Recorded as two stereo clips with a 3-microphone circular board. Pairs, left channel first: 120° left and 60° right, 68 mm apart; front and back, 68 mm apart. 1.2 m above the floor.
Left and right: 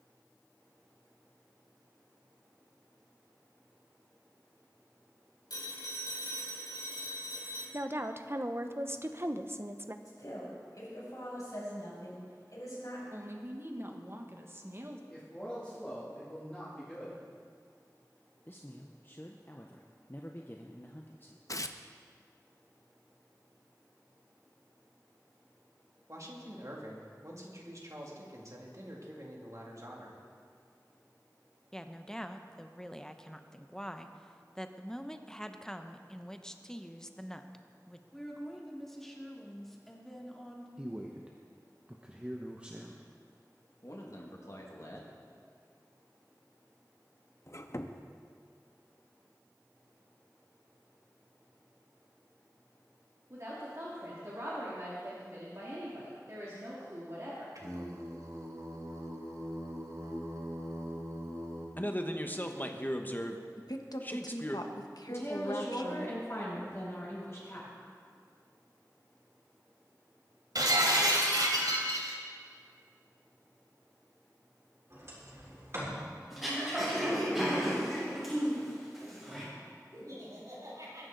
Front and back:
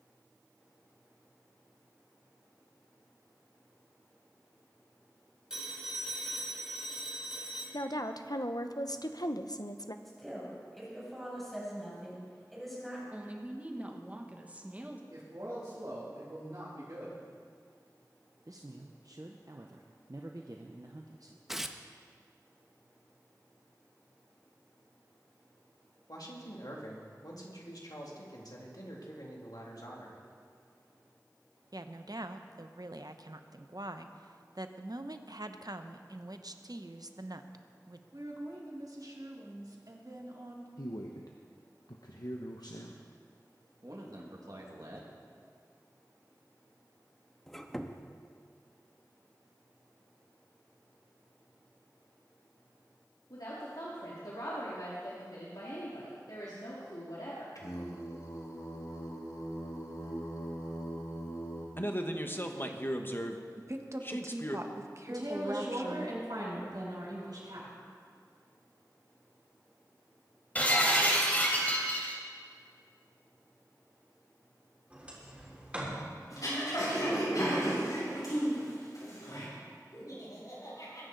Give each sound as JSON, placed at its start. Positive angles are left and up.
{"t": 5.5, "sound": "a phone ringing", "azimuth_deg": 100, "distance_m": 3.5}
{"t": 7.7, "sound": "a woman speaking", "azimuth_deg": -10, "distance_m": 0.8}
{"t": 10.1, "sound": "a woman speaking", "azimuth_deg": 90, "distance_m": 6.0}
{"t": 13.1, "sound": "a woman speaking", "azimuth_deg": -110, "distance_m": 1.4}
{"t": 15.1, "sound": "a man speaking", "azimuth_deg": -165, "distance_m": 2.5}
{"t": 18.5, "sound": "a man speaking", "azimuth_deg": 170, "distance_m": 0.8}
{"t": 21.5, "sound": "tearing paper", "azimuth_deg": 95, "distance_m": 0.6}
{"t": 26.1, "sound": "a man speaking", "azimuth_deg": -20, "distance_m": 2.5}
{"t": 31.7, "sound": "a woman speaking", "azimuth_deg": -160, "distance_m": 0.8}
{"t": 38.1, "sound": "a woman speaking", "azimuth_deg": -155, "distance_m": 2.0}
{"t": 40.8, "sound": "a man speaking", "azimuth_deg": 15, "distance_m": 0.9}
{"t": 43.8, "sound": "a man speaking", "azimuth_deg": 155, "distance_m": 2.0}
{"t": 47.5, "sound": "a squeak", "azimuth_deg": 85, "distance_m": 0.8}
{"t": 53.3, "sound": "a woman speaking", "azimuth_deg": -15, "distance_m": 2.5}
{"t": 57.5, "sound": "singing", "azimuth_deg": -30, "distance_m": 2.5}
{"t": 61.8, "sound": "a man speaking", "azimuth_deg": 55, "distance_m": 1.2}
{"t": 63.6, "sound": "a woman speaking", "azimuth_deg": 135, "distance_m": 1.2}
{"t": 65.1, "sound": "a woman speaking", "azimuth_deg": 170, "distance_m": 6.0}
{"t": 70.5, "sound": "breaking glass", "azimuth_deg": -65, "distance_m": 2.5}
{"t": 74.9, "sound": "a sliding door", "azimuth_deg": -110, "distance_m": 3.5}
{"t": 76.3, "sound": "throat clearing", "azimuth_deg": 25, "distance_m": 6.5}
{"t": 79.9, "sound": "laughter", "azimuth_deg": -30, "distance_m": 6.0}